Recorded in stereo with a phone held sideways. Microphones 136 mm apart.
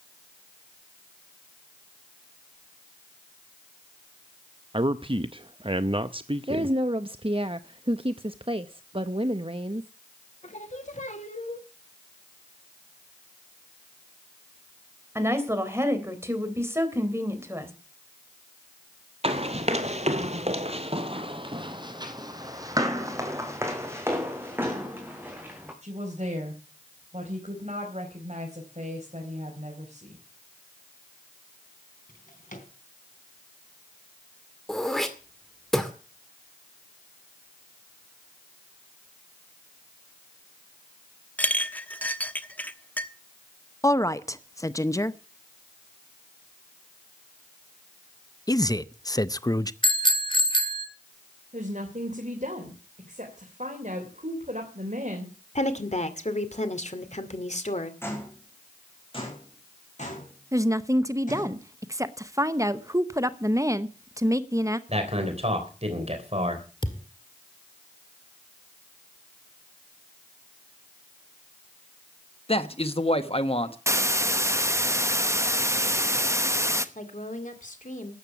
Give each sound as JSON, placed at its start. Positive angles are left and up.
{"t": 4.7, "sound": "a man speaking", "side_deg": -40, "distance_m": 0.5}
{"t": 6.5, "sound": "a woman speaking", "side_deg": -45, "distance_m": 0.6}
{"t": 10.4, "sound": "singing", "side_deg": 60, "distance_m": 1.9}
{"t": 15.2, "sound": "a woman speaking", "side_deg": -20, "distance_m": 3.0}
{"t": 19.2, "sound": "running footsteps", "side_deg": -50, "distance_m": 1.4}
{"t": 25.8, "sound": "a woman speaking", "side_deg": -55, "distance_m": 4.0}
{"t": 32.1, "sound": "a drawer", "side_deg": 85, "distance_m": 4.0}
{"t": 34.7, "sound": "throat clearing", "side_deg": 0, "distance_m": 2.0}
{"t": 41.4, "sound": "a clink", "side_deg": 10, "distance_m": 1.1}
{"t": 43.8, "sound": "a woman speaking", "side_deg": 25, "distance_m": 0.6}
{"t": 48.5, "sound": "a man speaking", "side_deg": 30, "distance_m": 0.5}
{"t": 49.8, "sound": "a bicycle bell", "side_deg": 40, "distance_m": 2.0}
{"t": 51.5, "sound": "a woman speaking", "side_deg": -70, "distance_m": 3.0}
{"t": 55.5, "sound": "a woman speaking", "side_deg": 60, "distance_m": 2.5}
{"t": 58.0, "sound": "footsteps", "side_deg": 15, "distance_m": 4.0}
{"t": 60.5, "sound": "a woman speaking", "side_deg": -25, "distance_m": 0.8}
{"t": 64.9, "sound": "a man speaking", "side_deg": -50, "distance_m": 3.5}
{"t": 66.8, "sound": "a thud", "side_deg": 35, "distance_m": 1.8}
{"t": 72.5, "sound": "a man speaking", "side_deg": 45, "distance_m": 1.3}
{"t": 73.9, "sound": "a hiss", "side_deg": -20, "distance_m": 0.9}
{"t": 77.0, "sound": "a woman speaking", "side_deg": 70, "distance_m": 2.5}